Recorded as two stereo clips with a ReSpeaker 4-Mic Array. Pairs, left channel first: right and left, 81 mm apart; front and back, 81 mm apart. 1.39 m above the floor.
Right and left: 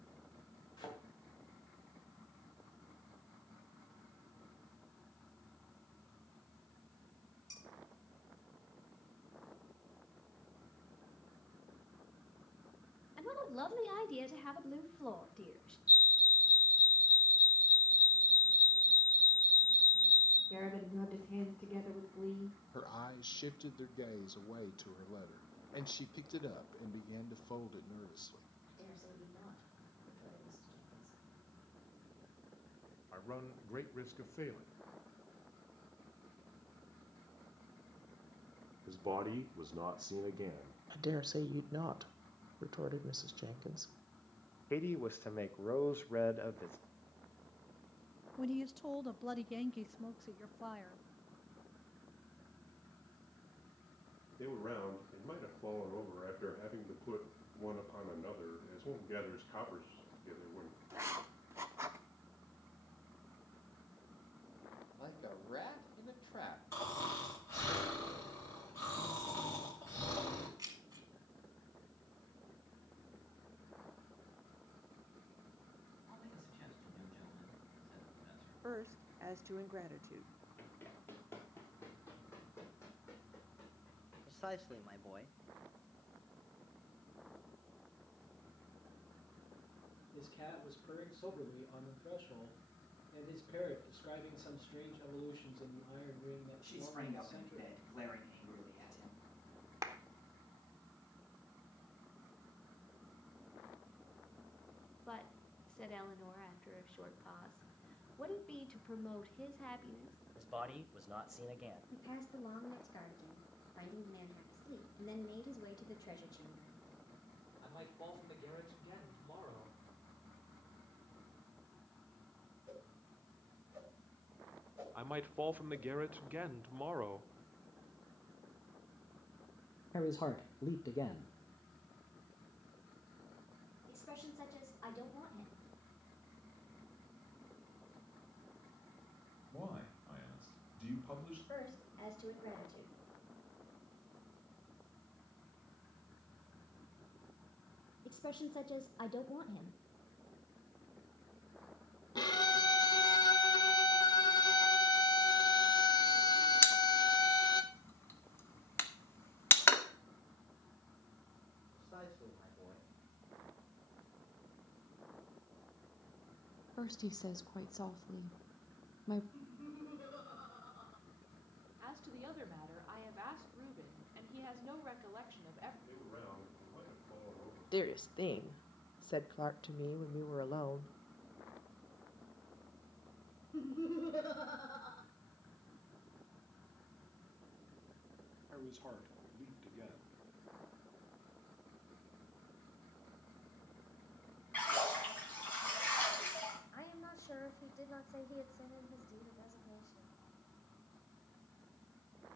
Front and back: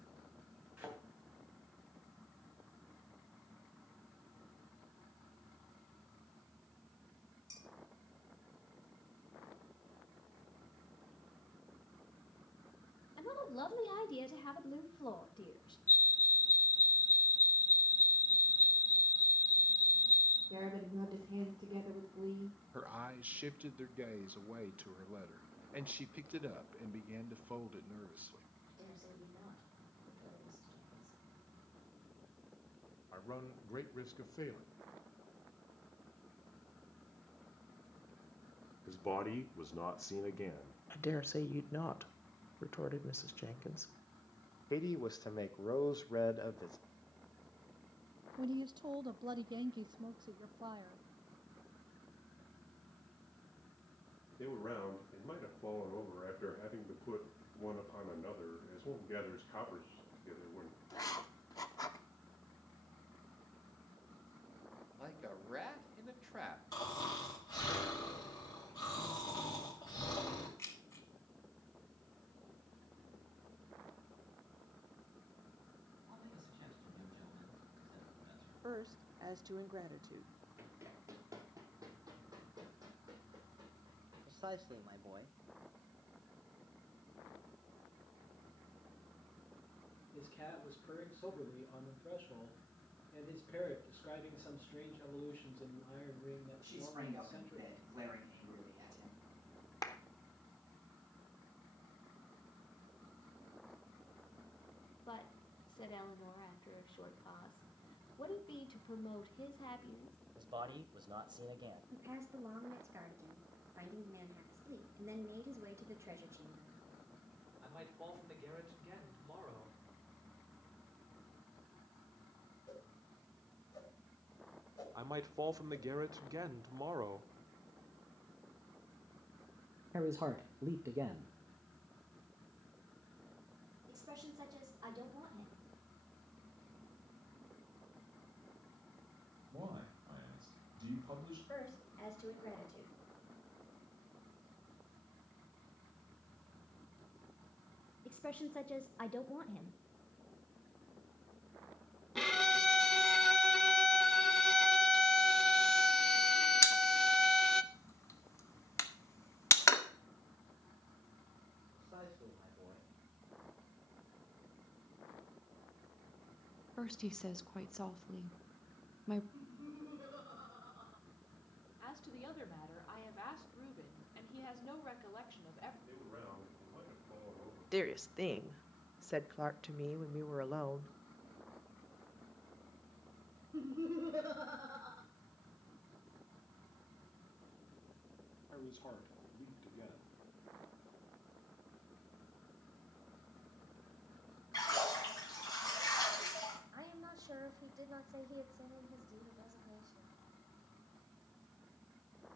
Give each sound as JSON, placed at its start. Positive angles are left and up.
{"t": 0.8, "sound": "a thud", "azimuth_deg": -110, "distance_m": 3.0}
{"t": 7.5, "sound": "dishes clattering", "azimuth_deg": -130, "distance_m": 8.0}
{"t": 13.2, "sound": "a woman speaking", "azimuth_deg": -10, "distance_m": 1.5}
{"t": 15.9, "sound": "a fire alarm", "azimuth_deg": -60, "distance_m": 2.5}
{"t": 20.5, "sound": "a woman speaking", "azimuth_deg": -160, "distance_m": 1.6}
{"t": 22.7, "sound": "a man speaking", "azimuth_deg": -110, "distance_m": 0.6}
{"t": 28.7, "sound": "a woman speaking", "azimuth_deg": -140, "distance_m": 5.0}
{"t": 33.1, "sound": "a man speaking", "azimuth_deg": -35, "distance_m": 0.9}
{"t": 38.9, "sound": "a man speaking", "azimuth_deg": 55, "distance_m": 0.7}
{"t": 40.9, "sound": "a woman speaking", "azimuth_deg": 60, "distance_m": 0.7}
{"t": 44.7, "sound": "a man speaking", "azimuth_deg": -30, "distance_m": 0.7}
{"t": 48.4, "sound": "a woman speaking", "azimuth_deg": 180, "distance_m": 0.5}
{"t": 54.4, "sound": "a man speaking", "azimuth_deg": -45, "distance_m": 1.8}
{"t": 60.9, "sound": "writing", "azimuth_deg": 35, "distance_m": 0.9}
{"t": 65.0, "sound": "a man speaking", "azimuth_deg": -95, "distance_m": 1.6}
{"t": 66.7, "sound": "snoring", "azimuth_deg": -35, "distance_m": 3.0}
{"t": 70.6, "sound": "keys jangling", "azimuth_deg": 50, "distance_m": 1.5}
{"t": 76.1, "sound": "a man speaking", "azimuth_deg": -155, "distance_m": 5.0}
{"t": 78.6, "sound": "a woman speaking", "azimuth_deg": 145, "distance_m": 0.5}
{"t": 80.6, "sound": "running footsteps", "azimuth_deg": -140, "distance_m": 1.7}
{"t": 84.3, "sound": "a man speaking", "azimuth_deg": -175, "distance_m": 0.7}
{"t": 90.1, "sound": "a man speaking", "azimuth_deg": -70, "distance_m": 3.0}
{"t": 96.6, "sound": "a man speaking", "azimuth_deg": -135, "distance_m": 7.5}
{"t": 99.8, "sound": "a clap", "azimuth_deg": 40, "distance_m": 1.0}
{"t": 105.1, "sound": "a woman speaking", "azimuth_deg": -10, "distance_m": 1.6}
{"t": 110.4, "sound": "a man speaking", "azimuth_deg": 175, "distance_m": 1.2}
{"t": 111.9, "sound": "a woman speaking", "azimuth_deg": -125, "distance_m": 1.8}
{"t": 117.6, "sound": "a man speaking", "azimuth_deg": -105, "distance_m": 4.5}
{"t": 122.7, "sound": "a whoosh", "azimuth_deg": 25, "distance_m": 2.5}
{"t": 125.0, "sound": "a man speaking", "azimuth_deg": 155, "distance_m": 0.7}
{"t": 129.9, "sound": "a man speaking", "azimuth_deg": -130, "distance_m": 0.7}
{"t": 133.9, "sound": "a woman speaking", "azimuth_deg": -140, "distance_m": 4.5}
{"t": 139.5, "sound": "a man speaking", "azimuth_deg": -160, "distance_m": 2.5}
{"t": 141.5, "sound": "a woman speaking", "azimuth_deg": -45, "distance_m": 4.0}
{"t": 148.1, "sound": "a woman speaking", "azimuth_deg": -75, "distance_m": 0.6}
{"t": 152.2, "sound": "a violin", "azimuth_deg": -85, "distance_m": 0.7}
{"t": 156.6, "sound": "a pop", "azimuth_deg": -40, "distance_m": 0.9}
{"t": 161.7, "sound": "a man speaking", "azimuth_deg": -145, "distance_m": 5.5}
{"t": 166.8, "sound": "a woman speaking", "azimuth_deg": -80, "distance_m": 0.6}
{"t": 169.3, "sound": "laughter", "azimuth_deg": -135, "distance_m": 5.5}
{"t": 171.8, "sound": "a woman speaking", "azimuth_deg": 30, "distance_m": 1.2}
{"t": 175.9, "sound": "a man speaking", "azimuth_deg": -125, "distance_m": 5.0}
{"t": 177.7, "sound": "a woman speaking", "azimuth_deg": -90, "distance_m": 0.6}
{"t": 183.5, "sound": "laughter", "azimuth_deg": -130, "distance_m": 3.0}
{"t": 188.5, "sound": "a man speaking", "azimuth_deg": 5, "distance_m": 2.0}
{"t": 194.5, "sound": "a splash", "azimuth_deg": -25, "distance_m": 2.5}
{"t": 196.7, "sound": "a woman speaking", "azimuth_deg": -140, "distance_m": 1.5}